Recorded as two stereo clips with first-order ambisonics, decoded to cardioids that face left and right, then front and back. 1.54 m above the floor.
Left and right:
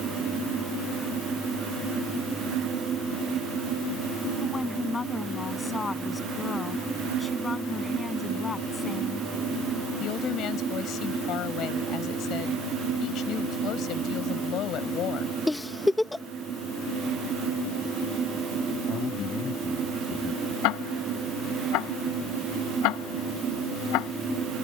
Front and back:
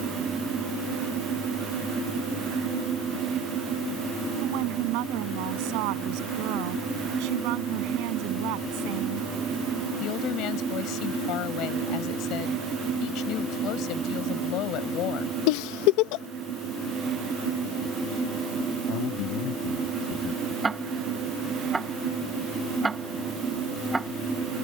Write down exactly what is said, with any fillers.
When her mother-in-law saw it was a girl, she wrung her hands and wept, saying, The older man's voice seemed far away, as it said, Each new explosive deals a blow at war.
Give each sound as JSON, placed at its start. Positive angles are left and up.
{"t": 4.4, "sound": "a woman speaking", "azimuth_deg": 165}
{"t": 10.0, "sound": "a woman speaking", "azimuth_deg": 40}
{"t": 15.5, "sound": "a giggle", "azimuth_deg": 5}
{"t": 18.9, "sound": "a man speaking", "azimuth_deg": 30}
{"t": 20.6, "sound": "ticking", "azimuth_deg": 105}